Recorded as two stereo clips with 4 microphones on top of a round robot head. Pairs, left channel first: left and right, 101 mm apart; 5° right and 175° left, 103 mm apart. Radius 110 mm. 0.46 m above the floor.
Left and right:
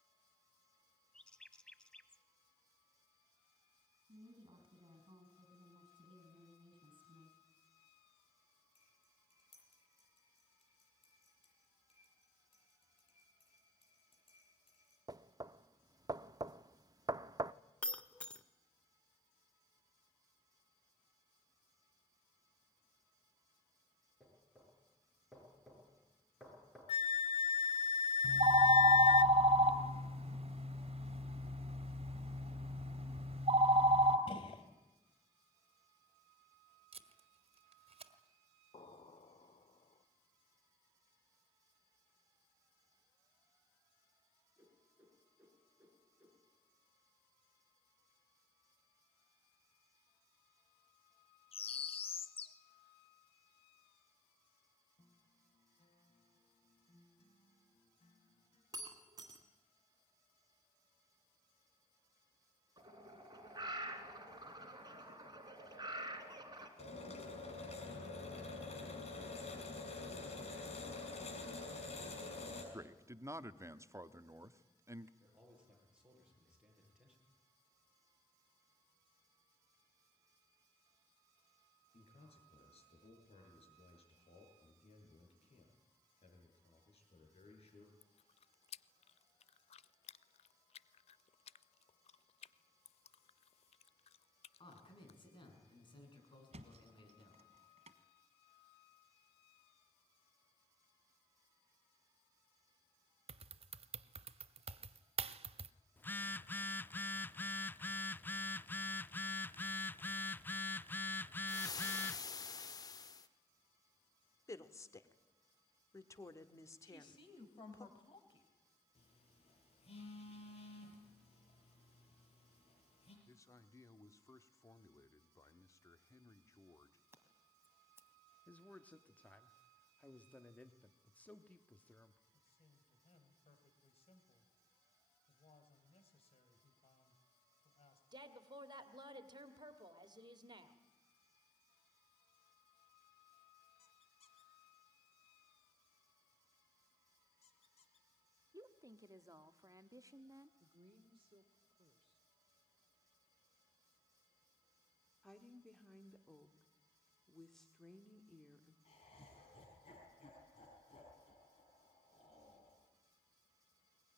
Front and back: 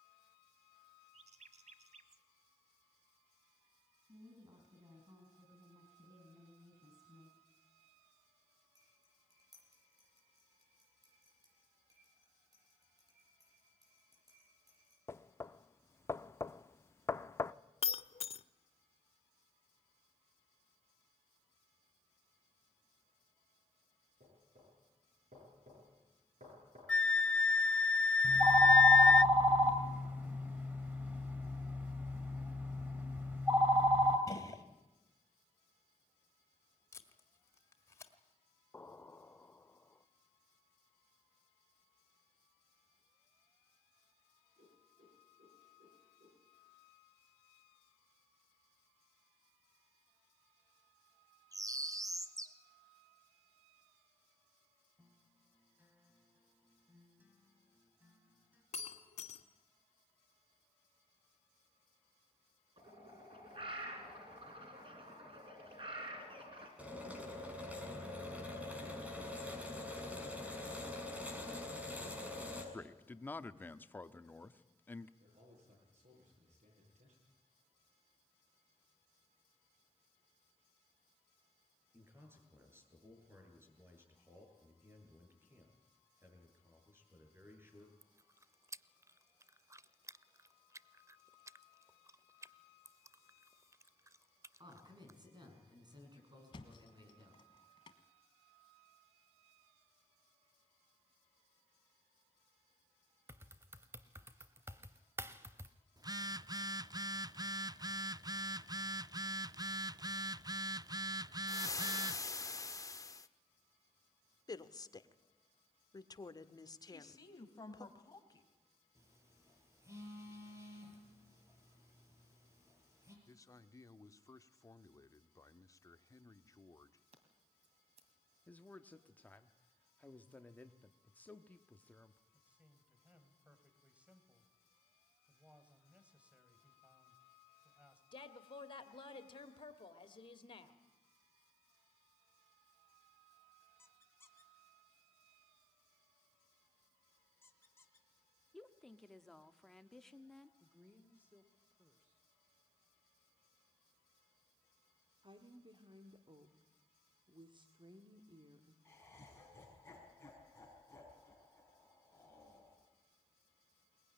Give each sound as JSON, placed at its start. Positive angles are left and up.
{"t": 1.1, "sound": "a bird", "azimuth_deg": 170, "distance_m": 1.3}
{"t": 4.1, "sound": "a woman speaking", "azimuth_deg": -130, "distance_m": 5.0}
{"t": 8.8, "sound": "cutlery clinking", "azimuth_deg": 120, "distance_m": 9.5}
{"t": 15.1, "sound": "knocking", "azimuth_deg": -60, "distance_m": 0.5}
{"t": 17.8, "sound": "breaking glass", "azimuth_deg": 10, "distance_m": 0.9}
{"t": 24.2, "sound": "knocking", "azimuth_deg": 180, "distance_m": 8.5}
{"t": 26.9, "sound": "a flute", "azimuth_deg": 75, "distance_m": 0.6}
{"t": 28.2, "sound": "a phone ringing", "azimuth_deg": -110, "distance_m": 3.0}
{"t": 34.3, "sound": "a gunshot", "azimuth_deg": 50, "distance_m": 2.0}
{"t": 36.9, "sound": "tape being pulled", "azimuth_deg": -70, "distance_m": 1.7}
{"t": 38.7, "sound": "an explosion", "azimuth_deg": 65, "distance_m": 1.2}
{"t": 44.6, "sound": "a whoosh", "azimuth_deg": -165, "distance_m": 7.0}
{"t": 51.5, "sound": "a bird", "azimuth_deg": 115, "distance_m": 1.2}
{"t": 55.0, "sound": "a guitar", "azimuth_deg": 100, "distance_m": 4.0}
{"t": 58.7, "sound": "breaking glass", "azimuth_deg": -30, "distance_m": 1.9}
{"t": 62.8, "sound": "a bird", "azimuth_deg": -140, "distance_m": 3.5}
{"t": 66.8, "sound": "a drill", "azimuth_deg": 95, "distance_m": 6.5}
{"t": 72.7, "sound": "a man speaking", "azimuth_deg": -60, "distance_m": 1.0}
{"t": 75.2, "sound": "a man speaking", "azimuth_deg": -170, "distance_m": 9.5}
{"t": 81.9, "sound": "a man speaking", "azimuth_deg": 105, "distance_m": 8.5}
{"t": 88.0, "sound": "chewing", "azimuth_deg": 110, "distance_m": 0.5}
{"t": 94.6, "sound": "a man speaking", "azimuth_deg": 130, "distance_m": 7.5}
{"t": 96.5, "sound": "a thud", "azimuth_deg": -60, "distance_m": 1.2}
{"t": 103.3, "sound": "typing on a keyboard", "azimuth_deg": -115, "distance_m": 0.7}
{"t": 106.0, "sound": "a phone buzzing", "azimuth_deg": 150, "distance_m": 0.6}
{"t": 111.5, "sound": "frying", "azimuth_deg": 45, "distance_m": 1.2}
{"t": 114.5, "sound": "a woman speaking", "azimuth_deg": 35, "distance_m": 1.5}
{"t": 116.8, "sound": "a woman speaking", "azimuth_deg": 45, "distance_m": 3.5}
{"t": 119.0, "sound": "a phone buzzing", "azimuth_deg": 110, "distance_m": 7.5}
{"t": 123.2, "sound": "a man speaking", "azimuth_deg": 40, "distance_m": 1.2}
{"t": 127.1, "sound": "scissors", "azimuth_deg": -155, "distance_m": 2.5}
{"t": 128.5, "sound": "a man speaking", "azimuth_deg": 40, "distance_m": 1.2}
{"t": 132.3, "sound": "a man speaking", "azimuth_deg": 95, "distance_m": 3.5}
{"t": 138.1, "sound": "a woman speaking", "azimuth_deg": -45, "distance_m": 1.8}
{"t": 143.8, "sound": "a squeak", "azimuth_deg": 60, "distance_m": 2.0}
{"t": 148.5, "sound": "a woman speaking", "azimuth_deg": -90, "distance_m": 1.2}
{"t": 150.6, "sound": "a woman speaking", "azimuth_deg": -110, "distance_m": 1.8}
{"t": 155.2, "sound": "a woman speaking", "azimuth_deg": 175, "distance_m": 1.6}
{"t": 158.8, "sound": "laughter", "azimuth_deg": 65, "distance_m": 5.5}